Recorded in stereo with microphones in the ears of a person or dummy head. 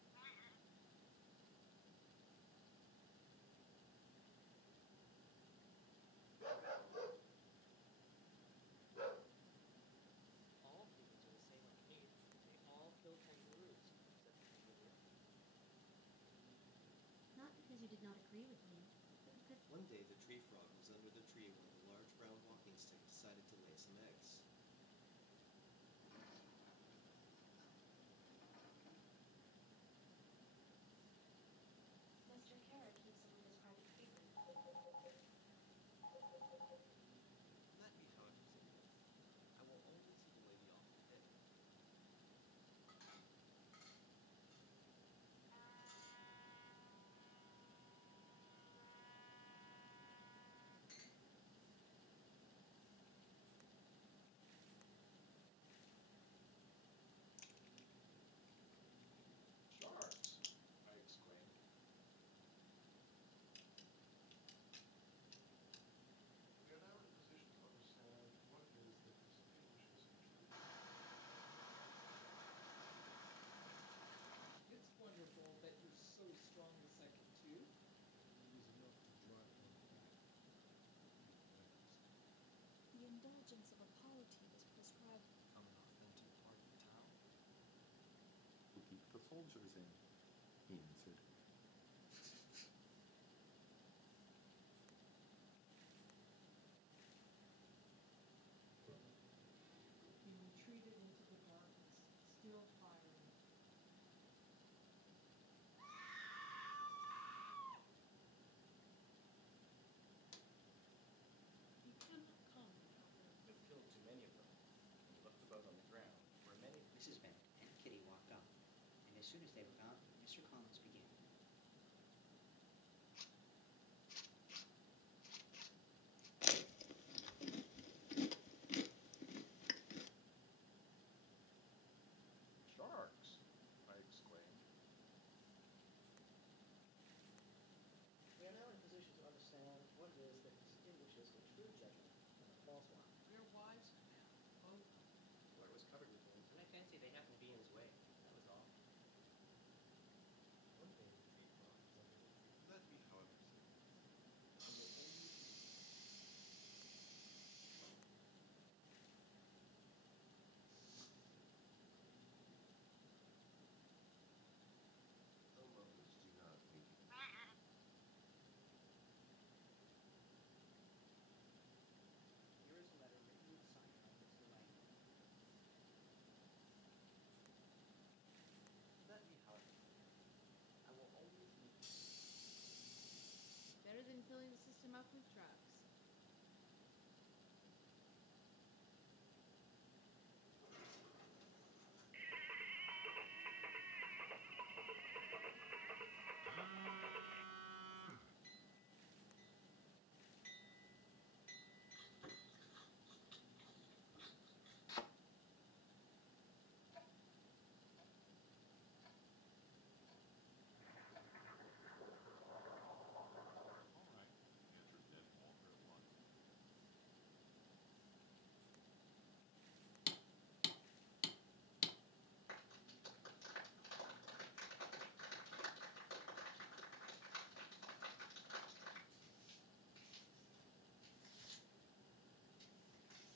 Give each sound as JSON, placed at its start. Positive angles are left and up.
{"t": 0.1, "sound": "a cat meowing", "side_deg": 20, "distance_m": 0.5}
{"t": 6.4, "sound": "a dog barking", "side_deg": 35, "distance_m": 6.0}
{"t": 10.6, "sound": "a man speaking", "side_deg": 20, "distance_m": 1.0}
{"t": 17.4, "sound": "a woman speaking", "side_deg": -10, "distance_m": 1.3}
{"t": 19.7, "sound": "a man speaking", "side_deg": 35, "distance_m": 1.1}
{"t": 25.9, "sound": "a sliding door", "side_deg": 35, "distance_m": 1.2}
{"t": 32.3, "sound": "a woman speaking", "side_deg": 0, "distance_m": 3.5}
{"t": 34.4, "sound": "a phone ringing", "side_deg": 30, "distance_m": 6.5}
{"t": 37.7, "sound": "a man speaking", "side_deg": 65, "distance_m": 0.9}
{"t": 42.9, "sound": "dishes clattering", "side_deg": 65, "distance_m": 3.5}
{"t": 45.5, "sound": "a trumpet", "side_deg": 30, "distance_m": 2.5}
{"t": 50.9, "sound": "a clink", "side_deg": 65, "distance_m": 2.0}
{"t": 57.4, "sound": "a crack", "side_deg": 45, "distance_m": 0.7}
{"t": 59.7, "sound": "a man speaking", "side_deg": 35, "distance_m": 2.0}
{"t": 63.5, "sound": "a camera shutter", "side_deg": 5, "distance_m": 2.5}
{"t": 66.6, "sound": "a man speaking", "side_deg": 0, "distance_m": 5.0}
{"t": 70.5, "sound": "crushing", "side_deg": 15, "distance_m": 1.0}
{"t": 74.7, "sound": "a woman speaking", "side_deg": 45, "distance_m": 1.3}
{"t": 78.5, "sound": "a man speaking", "side_deg": 50, "distance_m": 0.6}
{"t": 82.9, "sound": "a woman speaking", "side_deg": 50, "distance_m": 0.6}
{"t": 85.4, "sound": "a man speaking", "side_deg": 80, "distance_m": 1.1}
{"t": 88.8, "sound": "a man speaking", "side_deg": 15, "distance_m": 0.8}
{"t": 92.1, "sound": "writing", "side_deg": 45, "distance_m": 4.0}
{"t": 98.7, "sound": "a toilet flushing", "side_deg": -10, "distance_m": 0.6}
{"t": 100.2, "sound": "a woman speaking", "side_deg": -20, "distance_m": 1.9}
{"t": 105.8, "sound": "a scream", "side_deg": 5, "distance_m": 1.0}
{"t": 110.3, "sound": "a drawer", "side_deg": 75, "distance_m": 1.7}
{"t": 111.8, "sound": "a woman speaking", "side_deg": 30, "distance_m": 1.7}
{"t": 113.5, "sound": "a man speaking", "side_deg": -5, "distance_m": 2.0}
{"t": 116.9, "sound": "a man speaking", "side_deg": 50, "distance_m": 1.8}
{"t": 123.1, "sound": "a zipper", "side_deg": 45, "distance_m": 0.9}
{"t": 126.4, "sound": "chewing", "side_deg": 35, "distance_m": 0.5}
{"t": 132.7, "sound": "a man speaking", "side_deg": 30, "distance_m": 0.9}
{"t": 138.4, "sound": "a man speaking", "side_deg": 45, "distance_m": 3.0}
{"t": 143.2, "sound": "a woman speaking", "side_deg": 45, "distance_m": 1.8}
{"t": 145.4, "sound": "a man speaking", "side_deg": 75, "distance_m": 2.5}
{"t": 150.8, "sound": "a man speaking", "side_deg": -15, "distance_m": 5.0}
{"t": 152.6, "sound": "a man speaking", "side_deg": 70, "distance_m": 1.6}
{"t": 154.6, "sound": "a hiss", "side_deg": 35, "distance_m": 6.0}
{"t": 160.7, "sound": "a whoosh", "side_deg": 15, "distance_m": 3.0}
{"t": 165.5, "sound": "a man speaking", "side_deg": -5, "distance_m": 3.0}
{"t": 167.1, "sound": "a cat meowing", "side_deg": -5, "distance_m": 0.5}
{"t": 172.6, "sound": "a man speaking", "side_deg": 15, "distance_m": 0.9}
{"t": 179.0, "sound": "a man speaking", "side_deg": -10, "distance_m": 1.8}
{"t": 181.8, "sound": "a hiss", "side_deg": 80, "distance_m": 1.5}
{"t": 183.8, "sound": "a woman speaking", "side_deg": 55, "distance_m": 0.6}
{"t": 190.5, "sound": "a sliding door", "side_deg": 55, "distance_m": 3.5}
{"t": 192.1, "sound": "singing", "side_deg": -10, "distance_m": 0.6}
{"t": 196.4, "sound": "a phone buzzing", "side_deg": -30, "distance_m": 1.2}
{"t": 198.4, "sound": "a clink", "side_deg": 10, "distance_m": 5.0}
{"t": 201.9, "sound": "chewing", "side_deg": 5, "distance_m": 5.0}
{"t": 204.9, "sound": "a thud", "side_deg": 20, "distance_m": 0.6}
{"t": 206.9, "sound": "ticking", "side_deg": 25, "distance_m": 2.5}
{"t": 210.7, "sound": "boiling", "side_deg": 25, "distance_m": 6.0}
{"t": 213.9, "sound": "a man speaking", "side_deg": 20, "distance_m": 1.0}
{"t": 220.1, "sound": "hammering", "side_deg": 55, "distance_m": 1.2}
{"t": 222.5, "sound": "a clap", "side_deg": 60, "distance_m": 4.5}
{"t": 229.1, "sound": "tearing paper", "side_deg": 25, "distance_m": 3.5}